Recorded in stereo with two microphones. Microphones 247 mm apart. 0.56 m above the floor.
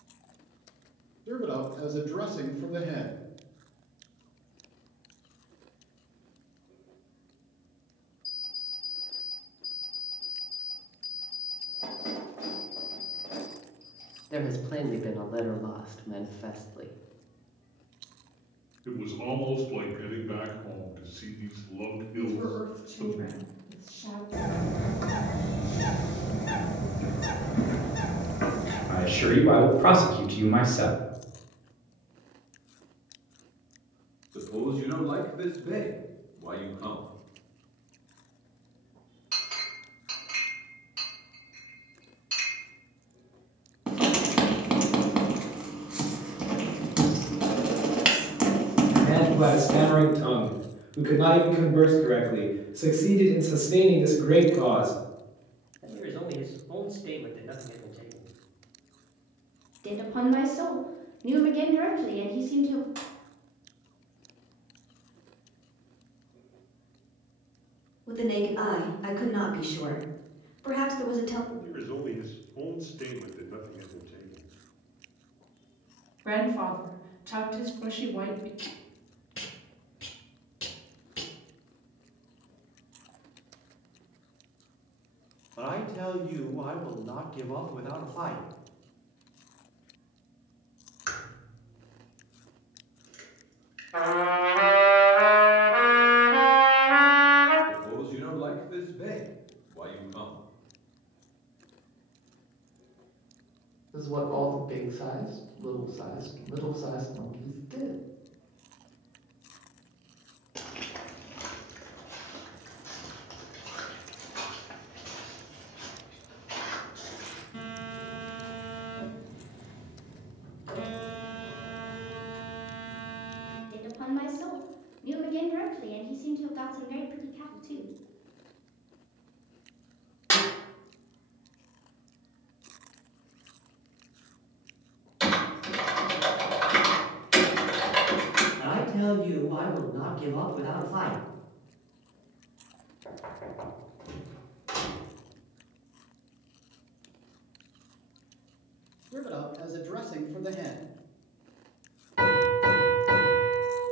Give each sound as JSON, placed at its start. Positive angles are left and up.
{"t": 1.3, "sound": "a man speaking", "side_deg": -45, "distance_m": 0.8}
{"t": 8.2, "sound": "an alarm clock", "side_deg": -10, "distance_m": 1.2}
{"t": 14.3, "sound": "a woman speaking", "side_deg": 5, "distance_m": 0.7}
{"t": 18.9, "sound": "a man speaking", "side_deg": -15, "distance_m": 1.3}
{"t": 22.1, "sound": "a woman speaking", "side_deg": 25, "distance_m": 1.4}
{"t": 24.3, "sound": "a bird", "side_deg": 50, "distance_m": 0.5}
{"t": 28.9, "sound": "a man speaking", "side_deg": 35, "distance_m": 1.0}
{"t": 34.3, "sound": "a man speaking", "side_deg": -35, "distance_m": 1.2}
{"t": 39.3, "sound": "a clink", "side_deg": -30, "distance_m": 1.4}
{"t": 43.9, "sound": "writing", "side_deg": -5, "distance_m": 0.8}
{"t": 48.9, "sound": "a man speaking", "side_deg": -25, "distance_m": 1.4}
{"t": 55.8, "sound": "a man speaking", "side_deg": -20, "distance_m": 0.8}
{"t": 59.8, "sound": "a woman speaking", "side_deg": -30, "distance_m": 0.7}
{"t": 63.0, "sound": "a pop", "side_deg": -70, "distance_m": 0.9}
{"t": 68.1, "sound": "a woman speaking", "side_deg": 20, "distance_m": 1.6}
{"t": 71.5, "sound": "a man speaking", "side_deg": 30, "distance_m": 0.7}
{"t": 76.2, "sound": "a woman speaking", "side_deg": -10, "distance_m": 1.8}
{"t": 78.6, "sound": "tape being pulled", "side_deg": 60, "distance_m": 0.5}
{"t": 85.6, "sound": "a man speaking", "side_deg": 5, "distance_m": 0.9}
{"t": 91.1, "sound": "a crack", "side_deg": -75, "distance_m": 0.8}
{"t": 93.9, "sound": "a trumpet", "side_deg": -5, "distance_m": 2.0}
{"t": 97.7, "sound": "a man speaking", "side_deg": 25, "distance_m": 1.3}
{"t": 103.9, "sound": "a woman speaking", "side_deg": -5, "distance_m": 1.8}
{"t": 110.5, "sound": "footsteps", "side_deg": 5, "distance_m": 0.5}
{"t": 117.5, "sound": "a phone buzzing", "side_deg": 50, "distance_m": 0.9}
{"t": 123.7, "sound": "a woman speaking", "side_deg": 35, "distance_m": 1.0}
{"t": 130.3, "sound": "a snare drum", "side_deg": 10, "distance_m": 1.2}
{"t": 135.2, "sound": "typing on a keyboard", "side_deg": 0, "distance_m": 1.5}
{"t": 138.6, "sound": "a man speaking", "side_deg": -30, "distance_m": 1.8}
{"t": 143.1, "sound": "knocking", "side_deg": 15, "distance_m": 1.1}
{"t": 149.1, "sound": "a man speaking", "side_deg": -20, "distance_m": 0.8}
{"t": 152.2, "sound": "a piano", "side_deg": -35, "distance_m": 1.8}